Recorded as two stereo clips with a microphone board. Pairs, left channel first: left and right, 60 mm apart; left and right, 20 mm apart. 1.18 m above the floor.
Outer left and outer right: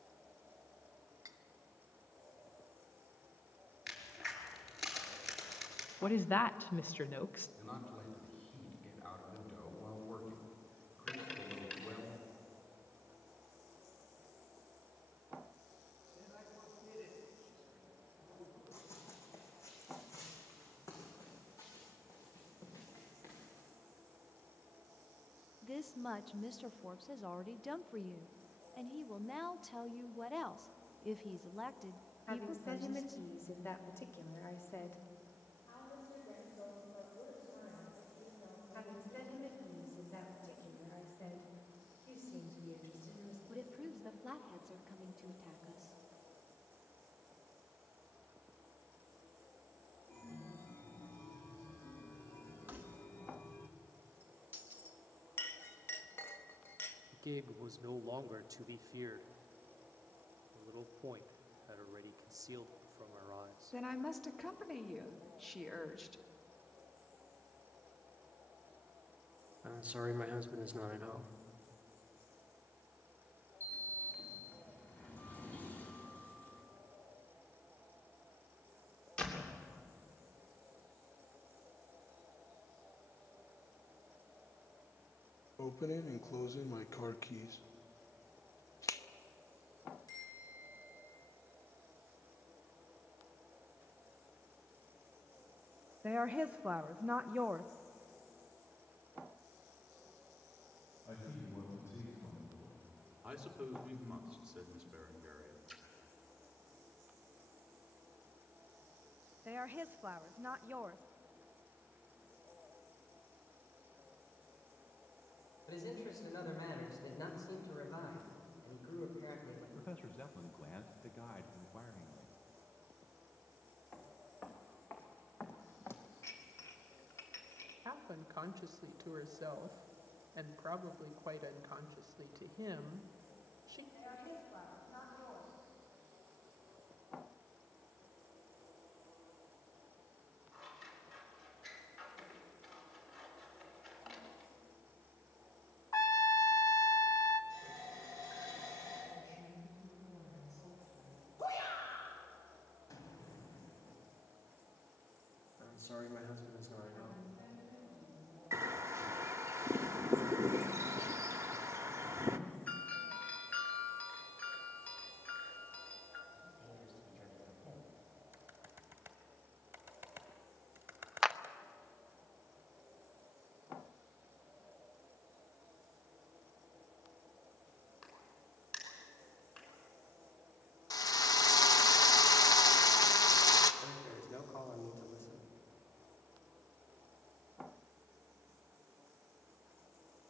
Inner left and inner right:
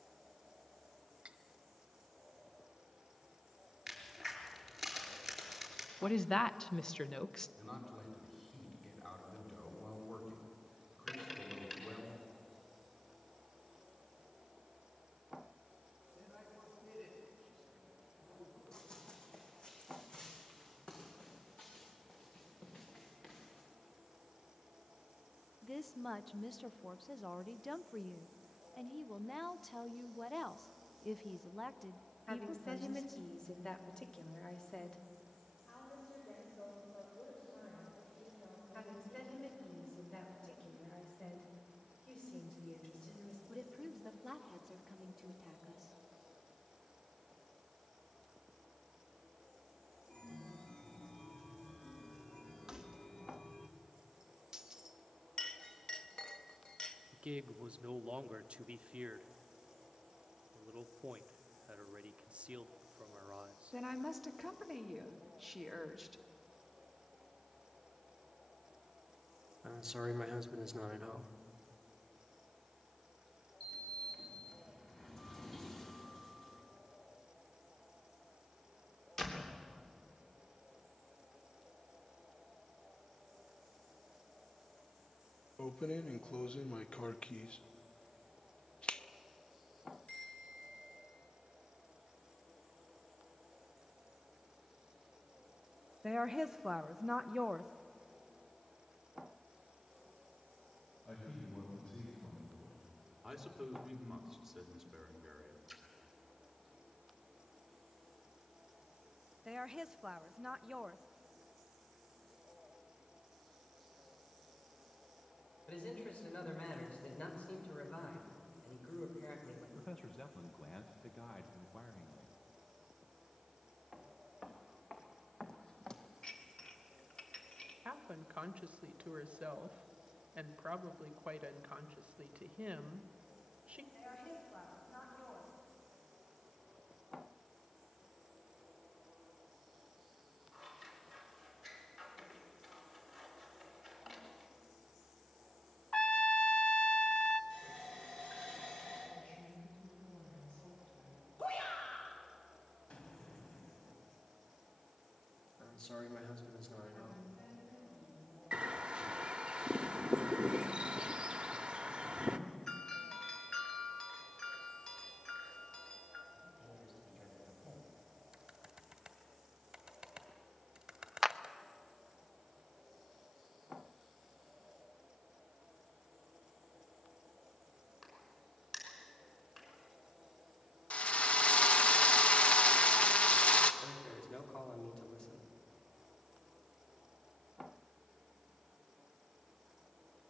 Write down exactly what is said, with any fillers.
What is that, Mister Noakes? and not to let the heat get out of the dough while working. Grease the loaf well. And I forbid it, she screamed. This much Mister Forbes has already done for you, and he will now tell you what else, if he's elected, he Having set him at proposes. ease in that particular, I said, How, Mister Driscoll, what sort of signs does he know will Having set him at ease in that particular, I said, You seem to be interested in this. But it proves the Flatheads are coming to attack us. The gig was no longer to be feared. The little point had already concealed it from our eyes. Then I must accompany you, she urged. I'm sorry my husband is not at home. Opening and closing my car keys. They are his flowers, not yours. I fear you were fatigued, my lord. I suppose we must, said Miss Berengaria. They are his flowers, not yours. But his interest in other matters did not seem to revive, and he grew apparently like... Professor Zeppelin glanced at the guide inquiringly. Half unconsciously to herself, and probably quite unconsciously to him, she... They are his flowers, not yours. I'm sorry my husband is not at home. Dangerous to be drinking from him. First, there is no call on me to listen.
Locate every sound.
1.2 s cutlery clinking: 70° right (ahead or behind), 1.1 m
3.9 s a crack: centre (ahead or behind), 4.5 m
6.0 s a woman speaking: 30° left (ahead or behind), 0.7 m
7.6 s a man speaking: 20° left (ahead or behind), 5 m
11.1 s tapping: 15° left (ahead or behind), 6 m
16.1 s a man speaking: 15° left (ahead or behind), 9 m
18.7 s running footsteps: 40° left (ahead or behind), 4 m; by 23.7 s 60° left (ahead or behind), 9.5 m
25.6 s a woman speaking: centre (ahead or behind), 0.6 m
32.3 s a woman speaking: 40° left (ahead or behind), 1.9 m
35.7 s a woman speaking: 85° left, 5 m
38.7 s a woman speaking: 40° left (ahead or behind), 6 m
43.5 s a woman speaking: 5° right (ahead or behind), 2.5 m
50.1 s a chime: 40° left (ahead or behind), 1.7 m
52.7 s keys jangling: 30° right (ahead or behind), 1.2 m
55.4 s a clink: 40° left (ahead or behind), 1.2 m
57.1 s a man speaking: 70° right (ahead or behind), 0.7 m
63.7 s a woman speaking: centre (ahead or behind), 1.5 m
69.6 s a man speaking: 20° right (ahead or behind), 1.1 m
73.6 s a sliding door: 25° left (ahead or behind), 3 m
79.2 s a door slam: 20° left (ahead or behind), 3 m
85.6 s keys jangling: 55° left (ahead or behind), 0.7 m
90.1 s a bell: 85° left, 9 m
96.0 s a woman speaking: 20° right (ahead or behind), 0.6 m
101.0 s a man speaking: 50° left (ahead or behind), 4.5 m
103.2 s a man speaking: 10° right (ahead or behind), 3 m
105.7 s a splash: 5° left (ahead or behind), 3.5 m
109.5 s a woman speaking: 30° right (ahead or behind), 0.5 m
115.7 s a man speaking: 80° left, 5 m
119.8 s a man speaking: 25° left (ahead or behind), 1.1 m
123.9 s footsteps: 30° left (ahead or behind), 3.5 m; by 126.0 s 40° left (ahead or behind), 2 m
126.2 s dishes clattering: 50° left (ahead or behind), 2.0 m
127.8 s a woman speaking: 85° right, 0.9 m
133.9 s a woman speaking: 65° left (ahead or behind), 6 m
140.5 s scissors: 5° left (ahead or behind), 3 m
145.9 s a trumpet: 60° left (ahead or behind), 0.9 m
147.5 s a running tap: 75° left (ahead or behind), 8 m
149.2 s a woman speaking: 65° left (ahead or behind), 8 m
151.4 s a shout: 70° left (ahead or behind), 2.5 m
152.9 s an explosion: 70° left (ahead or behind), 2 m
155.6 s a man speaking: 45° left (ahead or behind), 3 m
156.9 s a woman speaking: 80° left, 10 m
158.5 s a bird: 50° right (ahead or behind), 1.0 m
162.7 s a doorbell: 25° left (ahead or behind), 2.0 m
166.3 s a man speaking: 15° left (ahead or behind), 6 m
168.3 s typing on a keyboard: 35° right (ahead or behind), 1.6 m
171.2 s a clap: 10° right (ahead or behind), 0.6 m
178.0 s a crack: 15° left (ahead or behind), 5.5 m
180.9 s a drill: 85° left, 0.9 m
183.8 s a man speaking: 40° left (ahead or behind), 3 m